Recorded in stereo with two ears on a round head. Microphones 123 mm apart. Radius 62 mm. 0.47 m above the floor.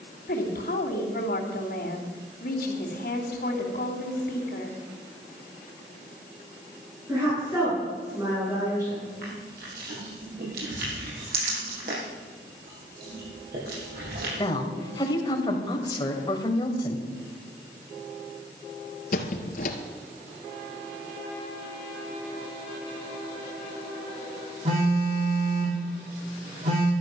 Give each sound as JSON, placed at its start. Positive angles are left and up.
{"t": 0.3, "sound": "a woman speaking", "side_deg": 65, "distance_m": 3.0}
{"t": 7.1, "sound": "a woman speaking", "side_deg": -20, "distance_m": 8.0}
{"t": 9.2, "sound": "crushing", "side_deg": -70, "distance_m": 7.0}
{"t": 14.4, "sound": "a woman speaking", "side_deg": 30, "distance_m": 2.5}
{"t": 19.1, "sound": "a squeak", "side_deg": 60, "distance_m": 2.0}
{"t": 24.6, "sound": "a phone buzzing", "side_deg": -45, "distance_m": 4.5}